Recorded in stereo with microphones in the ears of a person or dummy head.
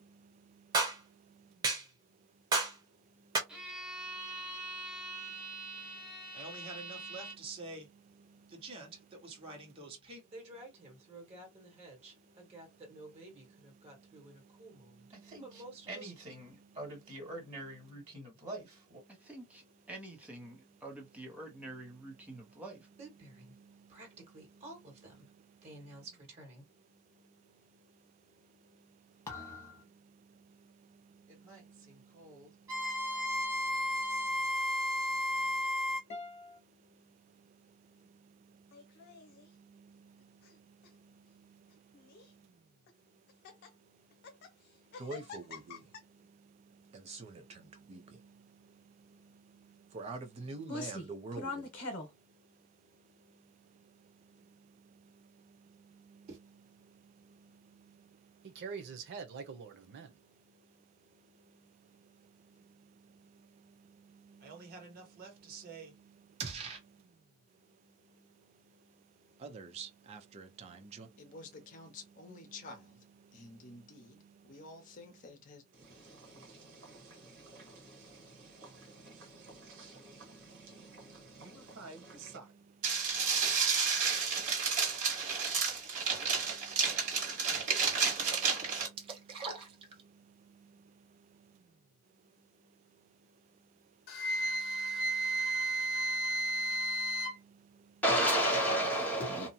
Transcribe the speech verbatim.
I only had enough left to say, the gent that was writing those papers. They dragged him through a gap in the hedge, a gap that no baby could have got through in a cool moment. I think most anything out of the ordinary routine of life. Well, I think anything out of the ordinary routine of life. Food bearing, practically all of them, they announced returning. It might seem cold. Joyful were we, and soon it turned to weeping. For out of the new Lucy, land the world... put on the kettle. He carries his head like a lord of men. I only had enough left to say... Others, after a time, joined... It was the Count's only child, and indeed... we all think that it has... Behind the sun.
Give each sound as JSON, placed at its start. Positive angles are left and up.
{"t": 0.7, "sound": "a clap", "side_deg": -20, "distance_m": 0.6}
{"t": 3.5, "sound": "a violin", "side_deg": -10, "distance_m": 0.7}
{"t": 6.3, "sound": "a man speaking", "side_deg": -30, "distance_m": 1.4}
{"t": 10.3, "sound": "a woman speaking", "side_deg": -35, "distance_m": 1.6}
{"t": 15.1, "sound": "a man speaking", "side_deg": -35, "distance_m": 1.8}
{"t": 19.1, "sound": "a man speaking", "side_deg": -10, "distance_m": 0.8}
{"t": 23.0, "sound": "a woman speaking", "side_deg": -40, "distance_m": 1.7}
{"t": 29.3, "sound": "a thud", "side_deg": 15, "distance_m": 0.8}
{"t": 31.3, "sound": "a woman speaking", "side_deg": -40, "distance_m": 1.5}
{"t": 32.7, "sound": "a violin", "side_deg": -20, "distance_m": 1.3}
{"t": 36.1, "sound": "a guitar", "side_deg": 40, "distance_m": 1.3}
{"t": 38.7, "sound": "laughter", "side_deg": 50, "distance_m": 0.7}
{"t": 45.0, "sound": "a man speaking", "side_deg": -35, "distance_m": 0.5}
{"t": 50.7, "sound": "a woman speaking", "side_deg": 45, "distance_m": 0.8}
{"t": 56.3, "sound": "a zipper", "side_deg": -40, "distance_m": 1.8}
{"t": 58.4, "sound": "a man speaking", "side_deg": -60, "distance_m": 0.7}
{"t": 64.4, "sound": "a man speaking", "side_deg": -55, "distance_m": 1.4}
{"t": 66.4, "sound": "a gunshot", "side_deg": -40, "distance_m": 0.9}
{"t": 69.4, "sound": "a man speaking", "side_deg": -35, "distance_m": 0.6}
{"t": 71.2, "sound": "a man speaking", "side_deg": 50, "distance_m": 0.9}
{"t": 75.7, "sound": "boiling", "side_deg": -85, "distance_m": 1.5}
{"t": 81.4, "sound": "a man speaking", "side_deg": -85, "distance_m": 0.9}
{"t": 82.8, "sound": "dishes clattering", "side_deg": -45, "distance_m": 1.8}
{"t": 89.0, "sound": "a splash", "side_deg": -30, "distance_m": 1.0}
{"t": 94.1, "sound": "a flute", "side_deg": 55, "distance_m": 1.0}
{"t": 98.0, "sound": "a drill", "side_deg": 10, "distance_m": 1.0}